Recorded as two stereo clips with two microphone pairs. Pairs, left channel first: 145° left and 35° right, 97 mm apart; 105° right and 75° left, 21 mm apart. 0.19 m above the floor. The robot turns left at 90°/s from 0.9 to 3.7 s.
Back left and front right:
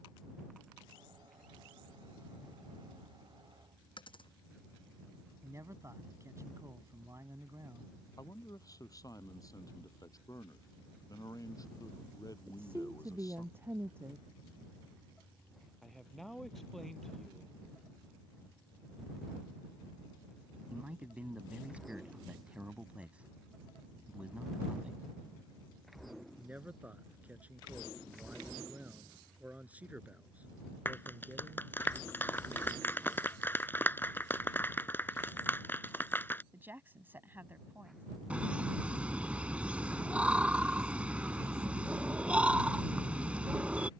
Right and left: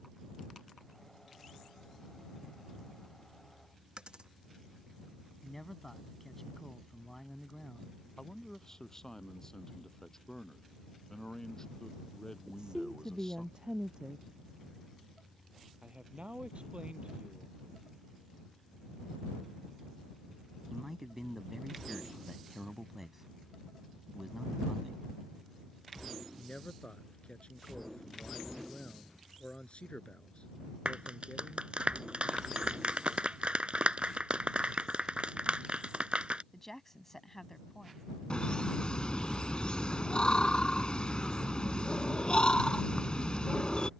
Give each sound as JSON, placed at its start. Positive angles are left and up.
{"t": 4.0, "sound": "a dropped coin", "azimuth_deg": 120}
{"t": 5.4, "sound": "a man speaking", "azimuth_deg": -35}
{"t": 8.2, "sound": "a man speaking", "azimuth_deg": -165}
{"t": 12.5, "sound": "a woman speaking", "azimuth_deg": 30}
{"t": 15.8, "sound": "a man speaking", "azimuth_deg": 60}
{"t": 20.7, "sound": "a man speaking", "azimuth_deg": 20}
{"t": 26.4, "sound": "a man speaking", "azimuth_deg": -105}
{"t": 30.9, "sound": "a clap", "azimuth_deg": 80}
{"t": 36.5, "sound": "a woman speaking", "azimuth_deg": -60}
{"t": 38.3, "sound": "laughter", "azimuth_deg": -105}